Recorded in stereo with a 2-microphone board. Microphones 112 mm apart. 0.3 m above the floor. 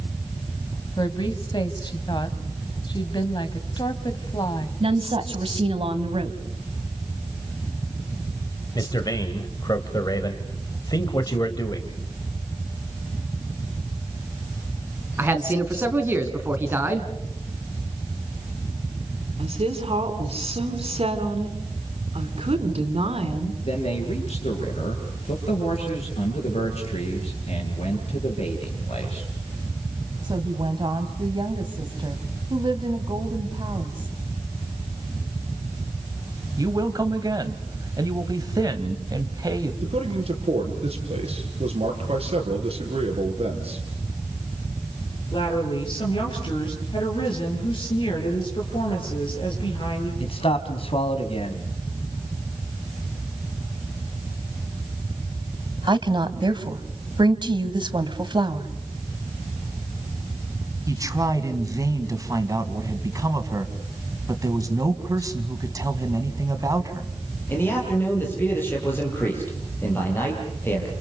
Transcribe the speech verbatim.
For a brief space she thought she'd been like a torpid fly. None such were seen along the route. Mister Vane, croaked the raven, think what you are doing. I hadn't seen him for several years before he died. As his heart was so set on it, I couldn't deny him. Then they reached the river, took the horses under the birch trees, and went to the bathing place. So he went on to the youngest sister, who lived in a golden palace. You will come again, and you will be thin and pale. The putting him to court at this place was marked by several disagreeable events. Latterly, some youngsters had arisen who sneered at his performances as behind... It stopped and swallowed again. I cannot, therefore, bring to you this wonderful flower. He tried in vain to find out what had become of her, but there was no person who could tell him anything about her. In the afternoon, the speed of the ship was increased, and by night, they had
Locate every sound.
1.0 s a woman speaking: 45° left (ahead or behind), 2 m
4.8 s a woman speaking: 55° right (ahead or behind), 2 m
8.8 s a man speaking: 35° left (ahead or behind), 1.7 m
15.2 s a man speaking: 20° right (ahead or behind), 3.5 m
19.4 s a woman speaking: 65° right (ahead or behind), 3.5 m
23.6 s a man speaking: 70° left (ahead or behind), 7 m
30.2 s a woman speaking: 45° right (ahead or behind), 2.0 m
36.6 s a man speaking: 35° right (ahead or behind), 1.5 m
39.8 s a man speaking: 60° right (ahead or behind), 5.5 m
45.3 s a woman speaking: 50° left (ahead or behind), 6.5 m
50.2 s a man speaking: 60° left (ahead or behind), 2.5 m
55.9 s a woman speaking: 45° right (ahead or behind), 1.6 m
60.9 s a man speaking: 30° right (ahead or behind), 2 m
67.5 s a man speaking: 20° left (ahead or behind), 8 m